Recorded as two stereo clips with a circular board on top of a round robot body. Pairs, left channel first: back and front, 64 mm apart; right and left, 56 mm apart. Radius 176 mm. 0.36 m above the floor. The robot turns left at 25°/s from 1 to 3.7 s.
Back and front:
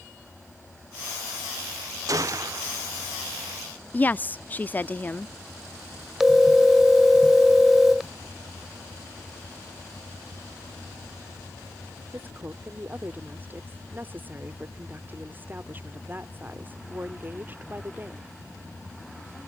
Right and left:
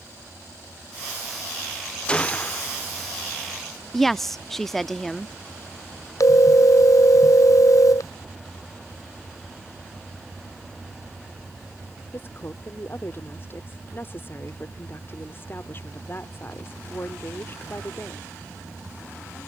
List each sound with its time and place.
2.1 s a gunshot: 20° right; by 2.7 s 30° right
3.9 s a woman speaking: 170° right
6.2 s a phone ringing: 85° right
12.1 s a woman speaking: 50° right